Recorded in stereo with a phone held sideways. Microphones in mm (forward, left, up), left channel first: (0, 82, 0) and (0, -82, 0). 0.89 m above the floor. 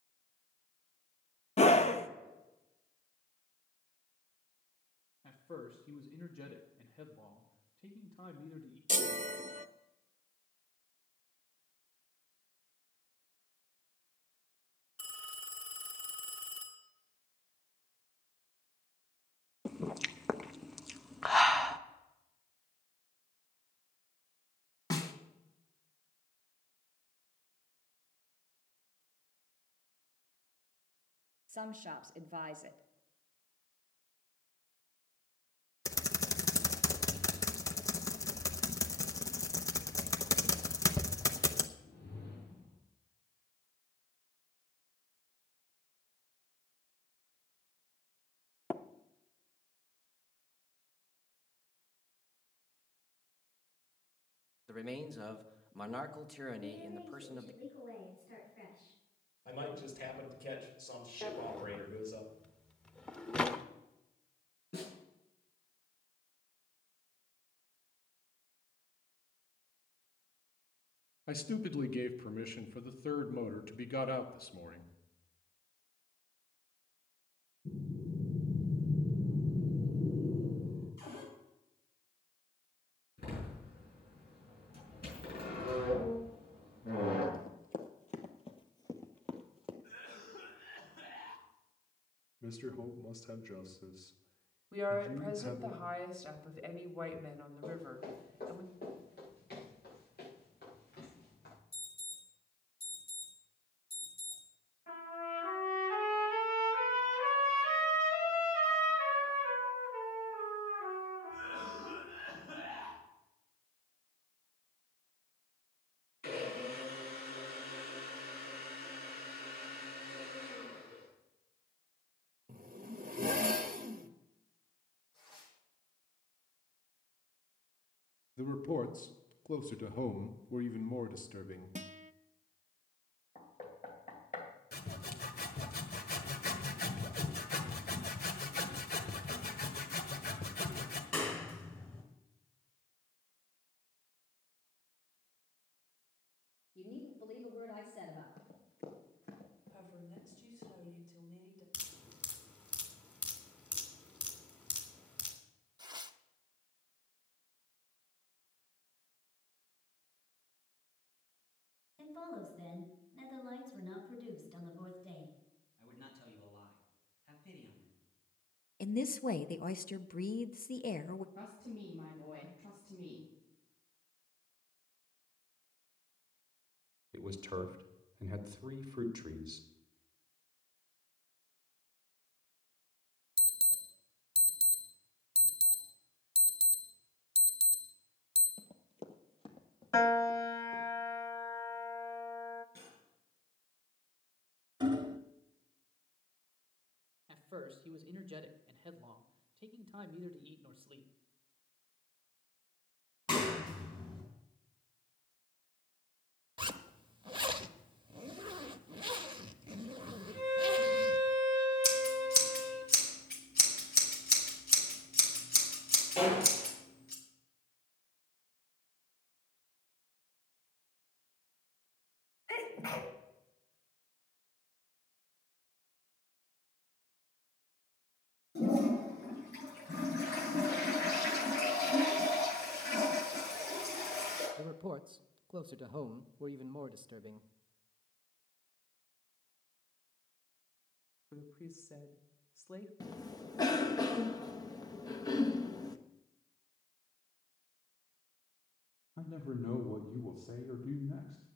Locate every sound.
1.6 s a scream: 40° left (ahead or behind), 0.6 m
5.2 s a man speaking: 35° left (ahead or behind), 1.5 m
8.9 s a chime: 50° right (ahead or behind), 0.7 m
15.0 s a phone ringing: 35° left (ahead or behind), 2.5 m
19.6 s a pop: centre (ahead or behind), 0.5 m
24.9 s a snare drum: 20° left (ahead or behind), 1.7 m
31.5 s a woman speaking: 55° right (ahead or behind), 0.7 m
35.9 s typing on a keyboard: 20° left (ahead or behind), 0.7 m
41.8 s a whoosh: 85° left, 4.5 m
48.7 s tapping: 10° left (ahead or behind), 0.6 m
54.7 s a man speaking: centre (ahead or behind), 1.2 m
56.6 s a woman speaking: 85° left, 7 m
59.5 s a man speaking: 60° left (ahead or behind), 4 m
61.2 s a drawer: 5° left (ahead or behind), 0.7 m
64.7 s a snare drum: 85° left, 7 m
71.3 s a man speaking: 70° left (ahead or behind), 1.2 m
77.7 s breathing: 75° left (ahead or behind), 4 m
81.0 s a cupboard door: 85° left, 9 m
83.2 s a door slam: 75° left (ahead or behind), 6 m
87.3 s running footsteps: 60° left (ahead or behind), 1.6 m; by 89.7 s 5° right (ahead or behind), 1.3 m
89.8 s a cough: 75° left (ahead or behind), 2.5 m
92.4 s a man speaking: 20° left (ahead or behind), 1.5 m
94.7 s a woman speaking: 5° left (ahead or behind), 1.9 m
97.6 s footsteps: 65° left (ahead or behind), 8 m; by 101.6 s 80° left, 7.5 m
101.7 s an alarm: 70° left (ahead or behind), 8.5 m
104.9 s a trumpet: 65° left (ahead or behind), 7.5 m
111.3 s a cough: 50° left (ahead or behind), 5 m
116.2 s a blender: 65° left (ahead or behind), 6.5 m
122.5 s a zipper: 60° right (ahead or behind), 1.0 m
125.1 s tearing paper: 30° left (ahead or behind), 6 m
128.4 s a man speaking: 55° left (ahead or behind), 1.2 m
131.8 s a guitar: 45° right (ahead or behind), 0.5 m
133.3 s knocking: 50° left (ahead or behind), 2.5 m
134.7 s sawing: 70° left (ahead or behind), 1.6 m
141.1 s a clap: 15° left (ahead or behind), 4 m
146.8 s a woman speaking: 45° left (ahead or behind), 2.5 m
148.4 s running footsteps: 70° left (ahead or behind), 3 m; by 150.7 s 65° left (ahead or behind), 5 m
149.7 s a woman speaking: 50° left (ahead or behind), 4.5 m
151.7 s dripping: 10° left (ahead or behind), 2.5 m
155.8 s tearing paper: 25° right (ahead or behind), 0.7 m
162.0 s a woman speaking: 30° left (ahead or behind), 6.5 m
165.8 s a man speaking: 75° left (ahead or behind), 6 m
168.8 s a woman speaking: 60° left (ahead or behind), 0.6 m
171.3 s a woman speaking: 70° left (ahead or behind), 4 m
177.1 s a man speaking: 25° right (ahead or behind), 1.8 m
183.4 s an alarm: 35° right (ahead or behind), 1.1 m
188.6 s running footsteps: 35° left (ahead or behind), 1.0 m; by 190.8 s 25° left (ahead or behind), 3 m
189.9 s a piano: 15° left (ahead or behind), 1.0 m
192.8 s cutlery clinking: 75° left (ahead or behind), 8.5 m
194.8 s hammering: 25° right (ahead or behind), 0.8 m
197.3 s a man speaking: 35° right (ahead or behind), 1.1 m
203.3 s a clap: 30° left (ahead or behind), 5 m
206.6 s a zipper: 30° right (ahead or behind), 0.6 m
210.3 s a violin: 65° left (ahead or behind), 8.5 m
211.8 s scissors: 70° left (ahead or behind), 3 m
216.2 s a gunshot: 35° left (ahead or behind), 6.5 m
222.5 s a sneeze: 25° left (ahead or behind), 2.5 m
228.6 s a toilet flushing: 80° left, 7.5 m
234.6 s a man speaking: 30° right (ahead or behind), 0.5 m
241.3 s a woman speaking: 15° left (ahead or behind), 1.1 m
243.0 s a cough: 20° left (ahead or behind), 0.9 m
249.2 s a man speaking: 40° left (ahead or behind), 1.6 m